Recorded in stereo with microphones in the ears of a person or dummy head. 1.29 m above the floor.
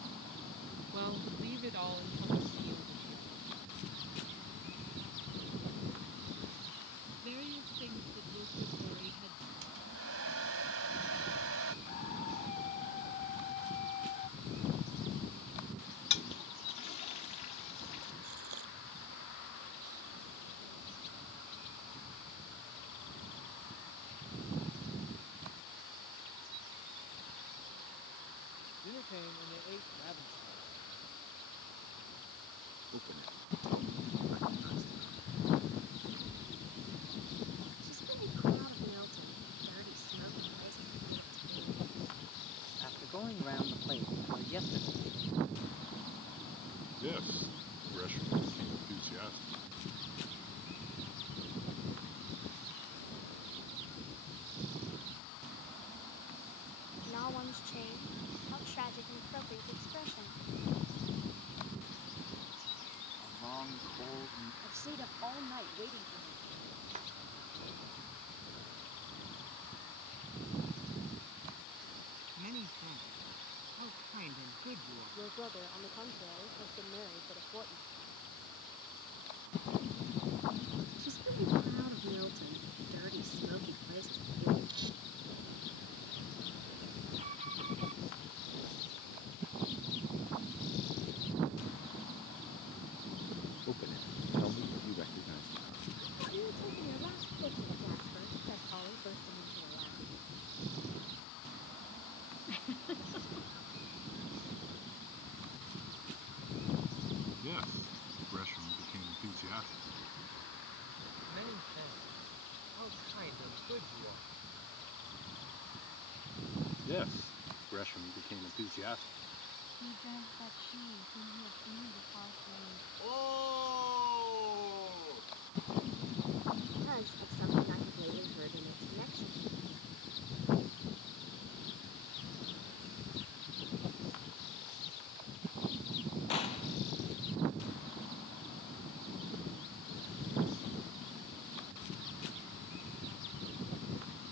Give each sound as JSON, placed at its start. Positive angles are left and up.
{"t": 0.9, "sound": "a woman speaking", "side_deg": -55}
{"t": 7.2, "sound": "a woman speaking", "side_deg": -40}
{"t": 9.6, "sound": "a hair dryer", "side_deg": -75}
{"t": 11.8, "sound": "a scream", "side_deg": 45}
{"t": 16.1, "sound": "a toilet flushing", "side_deg": 30}
{"t": 18.2, "sound": "a gasp", "side_deg": -80}
{"t": 28.8, "sound": "a man speaking", "side_deg": 60}
{"t": 32.9, "sound": "a man speaking", "side_deg": -80}
{"t": 36.1, "sound": "a child speaking", "side_deg": -15}
{"t": 37.8, "sound": "a woman speaking", "side_deg": -80}
{"t": 42.8, "sound": "a man speaking", "side_deg": 15}
{"t": 47.0, "sound": "a man speaking", "side_deg": -10}
{"t": 57.1, "sound": "a woman speaking", "side_deg": 45}
{"t": 63.2, "sound": "a man speaking", "side_deg": 10}
{"t": 64.6, "sound": "a woman speaking", "side_deg": -15}
{"t": 66.9, "sound": "a clap", "side_deg": -40}
{"t": 72.4, "sound": "a man speaking", "side_deg": -40}
{"t": 75.1, "sound": "a woman speaking", "side_deg": 5}
{"t": 81.0, "sound": "a woman speaking", "side_deg": -75}
{"t": 84.7, "sound": "tape being pulled", "side_deg": -25}
{"t": 87.2, "sound": "an alarm", "side_deg": -35}
{"t": 93.7, "sound": "a man speaking", "side_deg": 55}
{"t": 96.0, "sound": "a woman speaking", "side_deg": 65}
{"t": 102.5, "sound": "a giggle", "side_deg": 10}
{"t": 107.4, "sound": "a man speaking", "side_deg": -10}
{"t": 111.3, "sound": "a man speaking", "side_deg": -65}
{"t": 116.9, "sound": "a man speaking", "side_deg": 15}
{"t": 119.8, "sound": "a woman speaking", "side_deg": 25}
{"t": 123.0, "sound": "a shout", "side_deg": 75}
{"t": 126.7, "sound": "a woman speaking", "side_deg": -55}
{"t": 136.3, "sound": "a gunshot", "side_deg": 35}